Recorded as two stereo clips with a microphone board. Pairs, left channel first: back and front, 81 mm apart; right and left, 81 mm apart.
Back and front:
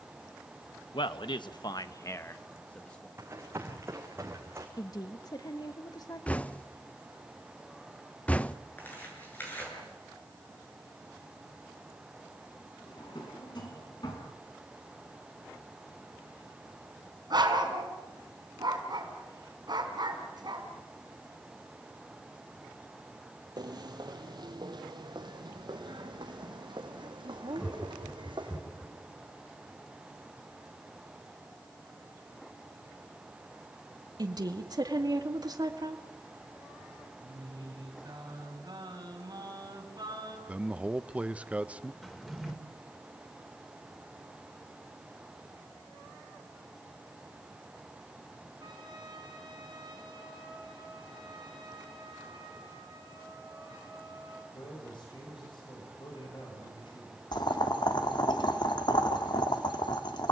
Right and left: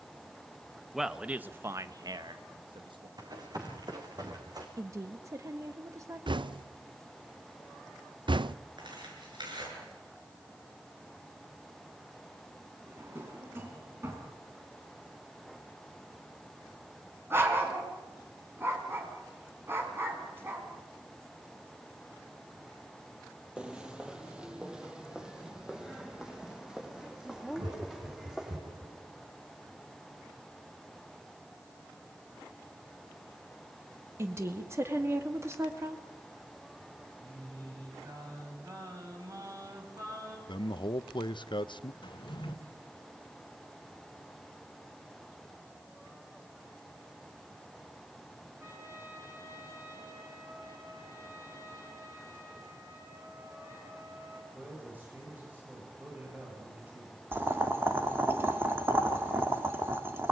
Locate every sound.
0.9 s a man speaking: 175° left, 1.2 m; by 3.1 s 100° left, 1.5 m
3.2 s running footsteps: 55° left, 5 m
4.8 s a woman speaking: 140° left, 1.0 m
6.3 s knocking: 105° left, 0.6 m
8.8 s tearing paper: 115° left, 8.5 m
12.9 s a drawer: 150° left, 5 m
17.3 s a dog barking: 30° left, 4 m
23.6 s footsteps: 15° left, 2.5 m; by 28.6 s 5° left, 4.5 m
27.6 s laughter: 95° left, 9 m
34.2 s a woman speaking: 35° left, 2 m
37.2 s singing: 40° left, 5.5 m
40.5 s a man speaking: 75° right, 0.8 m
42.0 s a drawer: 90° right, 1.8 m
48.6 s a trumpet: 30° left, 4.5 m
54.5 s a man speaking: 160° left, 6.5 m
57.3 s boiling: 150° left, 1.9 m